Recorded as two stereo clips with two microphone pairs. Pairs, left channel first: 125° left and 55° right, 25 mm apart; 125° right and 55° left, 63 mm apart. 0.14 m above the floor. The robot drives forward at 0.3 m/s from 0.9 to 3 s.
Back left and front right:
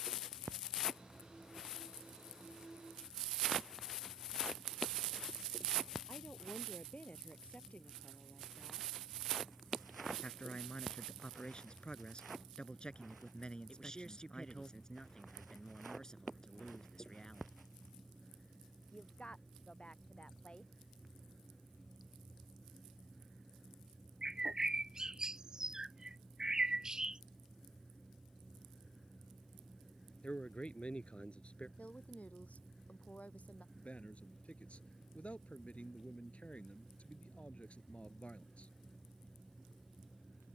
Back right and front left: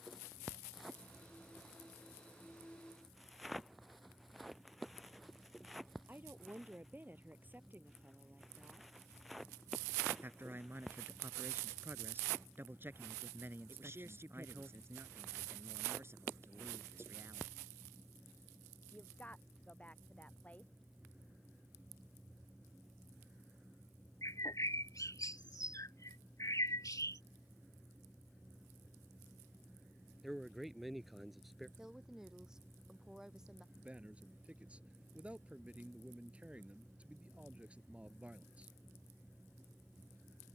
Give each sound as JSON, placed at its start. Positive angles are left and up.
{"t": 6.1, "sound": "a woman speaking", "azimuth_deg": 110}
{"t": 10.2, "sound": "a man speaking", "azimuth_deg": 90}
{"t": 13.7, "sound": "a man speaking", "azimuth_deg": 70}
{"t": 18.9, "sound": "a woman speaking", "azimuth_deg": 170}
{"t": 24.2, "sound": "a bird", "azimuth_deg": -120}
{"t": 30.2, "sound": "a man speaking", "azimuth_deg": 140}
{"t": 31.8, "sound": "a woman speaking", "azimuth_deg": 135}
{"t": 33.8, "sound": "a man speaking", "azimuth_deg": 120}